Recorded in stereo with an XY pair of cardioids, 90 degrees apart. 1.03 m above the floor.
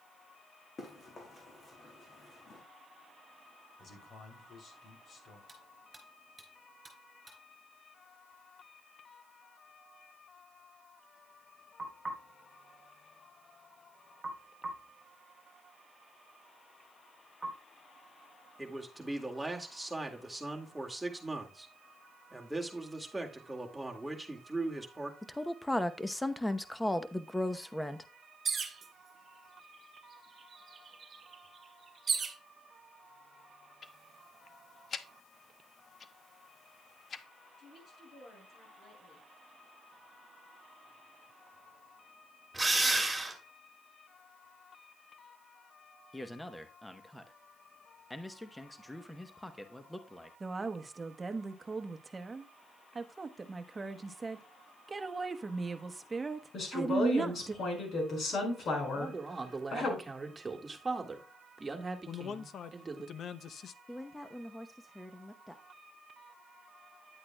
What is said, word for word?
As he climbed this steep slope, it was to be the last sight of the sun for six months, and this was the spectacle upon which he threw his part. The total product is sometimes called the gross rent. You reached the door and tapped lightly. Here's another, uncut. And Mister Jenks drew from his pocket what looked like. Though I was still deadly cold with terror, I plucked at my courage and said, "Get away from me, evil spirit." Mister Williams pointed at the sunflower. Further on, the lad encountered Tilda's father, the unhappy king. On the one side, it demands assistance. He went out when the horse was heard and looked up.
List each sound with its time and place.
0.8 s running footsteps: 45° left, 4 m
3.8 s a man speaking: 55° left, 3 m
5.5 s cutlery clinking: 20° right, 3.5 m
11.8 s knocking: 5° right, 3.5 m
18.6 s a man speaking: 10° right, 1.9 m
25.2 s a woman speaking: 10° left, 0.8 m
28.4 s a bird: 40° right, 1.3 m
33.8 s ticking: 50° left, 0.7 m
37.6 s a woman speaking: 55° left, 7 m
42.5 s a drill: 10° right, 2.5 m
46.1 s a man speaking: 10° left, 0.9 m
50.4 s a woman speaking: 25° right, 1.0 m
56.5 s a woman speaking: 60° left, 5 m
59.0 s a man speaking: 25° right, 1.6 m
62.1 s a man speaking: 65° left, 0.7 m
63.9 s a woman speaking: 5° left, 0.9 m